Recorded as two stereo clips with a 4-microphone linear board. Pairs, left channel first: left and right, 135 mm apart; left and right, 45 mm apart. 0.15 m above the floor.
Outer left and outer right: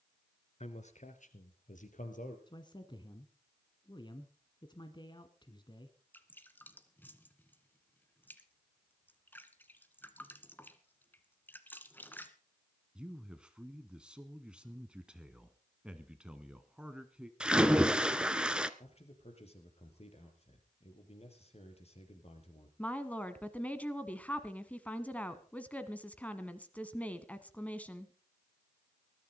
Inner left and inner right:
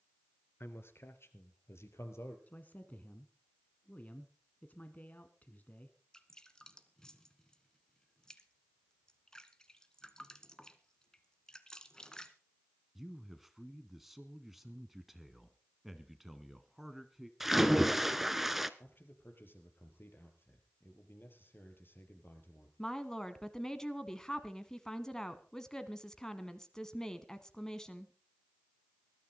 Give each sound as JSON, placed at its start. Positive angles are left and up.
{"t": 0.6, "sound": "a man speaking", "side_deg": 55, "distance_m": 1.8}
{"t": 2.5, "sound": "a man speaking", "side_deg": 35, "distance_m": 1.3}
{"t": 6.1, "sound": "dripping", "side_deg": 15, "distance_m": 1.4}
{"t": 12.9, "sound": "a man speaking", "side_deg": -5, "distance_m": 1.1}
{"t": 17.4, "sound": "a splash", "side_deg": -5, "distance_m": 0.8}
{"t": 18.8, "sound": "a man speaking", "side_deg": 50, "distance_m": 4.0}
{"t": 22.8, "sound": "a woman speaking", "side_deg": 10, "distance_m": 1.1}